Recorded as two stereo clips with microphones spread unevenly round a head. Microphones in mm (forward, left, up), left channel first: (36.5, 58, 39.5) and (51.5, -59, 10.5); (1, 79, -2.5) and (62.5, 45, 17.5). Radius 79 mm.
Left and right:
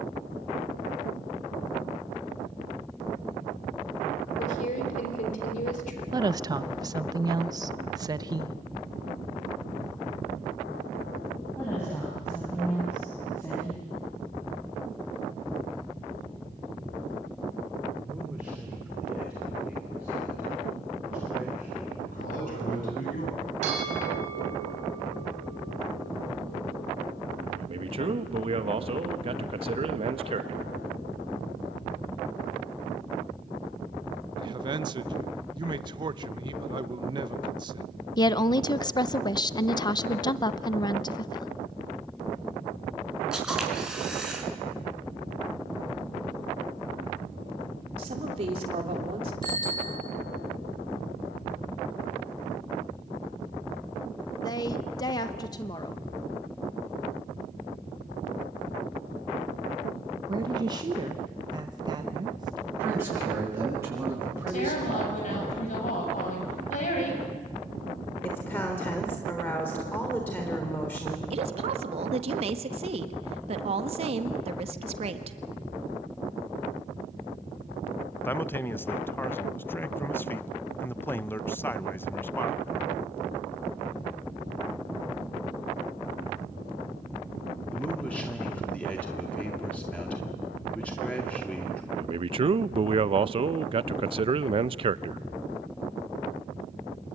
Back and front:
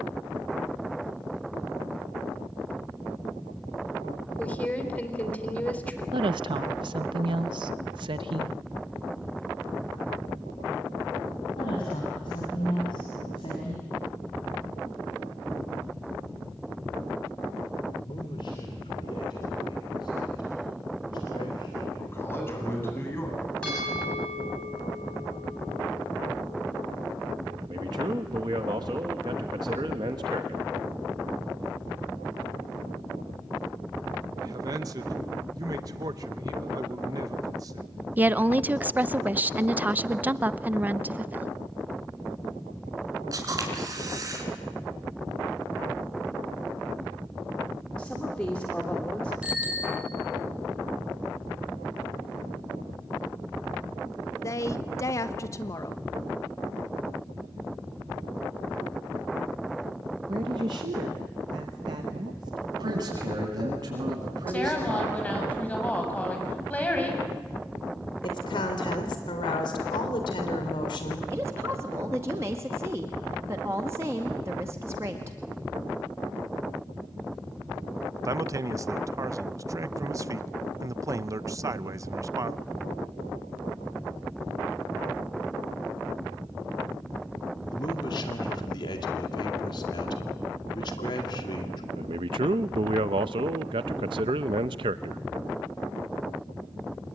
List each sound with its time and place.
4.4 s a woman speaking: 85° left, 4 m
6.1 s a woman speaking: 35° right, 0.9 m
11.6 s a woman speaking: 170° left, 6 m
18.0 s a man speaking: 165° right, 2.5 m
22.0 s a man speaking: 95° left, 8.5 m
23.6 s a bell: 125° right, 8.5 m
27.6 s a man speaking: 80° right, 1.7 m
34.4 s a man speaking: 80° right, 0.9 m
38.2 s a woman speaking: 45° left, 0.8 m
43.3 s a camera shutter: straight ahead, 5.5 m
48.0 s a woman speaking: 125° right, 3 m
49.4 s a bicycle bell: 45° left, 6 m
54.4 s a woman speaking: 160° left, 1.1 m
60.3 s a woman speaking: 55° right, 1.3 m
62.7 s a man speaking: 20° right, 8 m
64.5 s a woman speaking: 85° left, 8 m
68.2 s a woman speaking: 175° left, 3.5 m
71.3 s a woman speaking: 100° right, 1.7 m
78.2 s a man speaking: 20° left, 0.7 m
87.7 s a man speaking: straight behind, 2 m
92.0 s a man speaking: 55° right, 0.6 m